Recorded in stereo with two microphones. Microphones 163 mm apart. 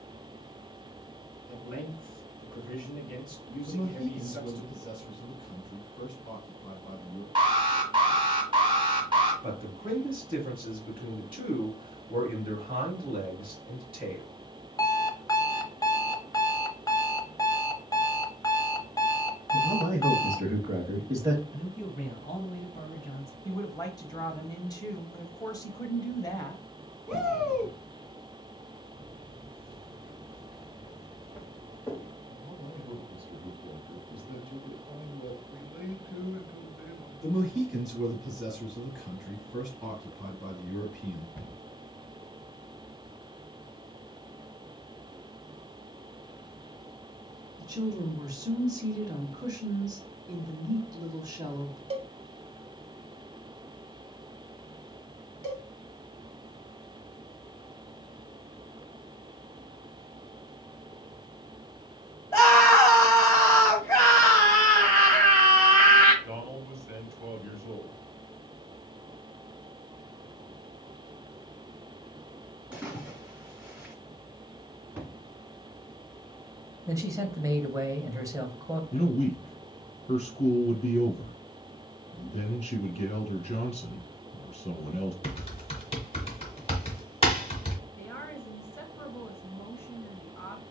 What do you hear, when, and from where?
1.5 s a man speaking: 5° left (ahead or behind), 3 m
3.6 s a man speaking: 35° left (ahead or behind), 2.5 m
7.3 s an alarm: 30° right (ahead or behind), 1.3 m
9.4 s a man speaking: 30° right (ahead or behind), 1.2 m
14.8 s an alarm clock: 20° left (ahead or behind), 0.6 m
19.5 s a man speaking: 20° right (ahead or behind), 1.2 m
21.5 s a man speaking: 40° left (ahead or behind), 1.4 m
23.4 s a woman speaking: 25° left (ahead or behind), 0.9 m
27.1 s a shout: 5° right (ahead or behind), 1.9 m
29.0 s footsteps: 50° right (ahead or behind), 0.9 m; by 32.1 s 10° left (ahead or behind), 1.9 m
32.3 s a man speaking: 35° right (ahead or behind), 1.7 m
35.5 s a man speaking: 10° right (ahead or behind), 1.1 m
37.2 s a man speaking: 5° right (ahead or behind), 3.5 m
41.4 s a cupboard door: 15° left (ahead or behind), 1.0 m
47.6 s a woman speaking: 25° right (ahead or behind), 1.4 m
51.9 s a cowbell: 35° right (ahead or behind), 0.5 m
55.4 s a cowbell: 15° left (ahead or behind), 2 m
62.3 s a scream: 15° left (ahead or behind), 1.5 m
66.2 s a man speaking: 15° right (ahead or behind), 1.1 m
72.7 s a splash: 10° right (ahead or behind), 3 m
75.0 s a thud: 10° right (ahead or behind), 1.4 m
76.9 s a man speaking: 20° right (ahead or behind), 1.0 m
78.9 s a man speaking: 40° left (ahead or behind), 2 m
85.2 s typing on a keyboard: 35° left (ahead or behind), 1.5 m
88.0 s a woman speaking: 15° left (ahead or behind), 1.0 m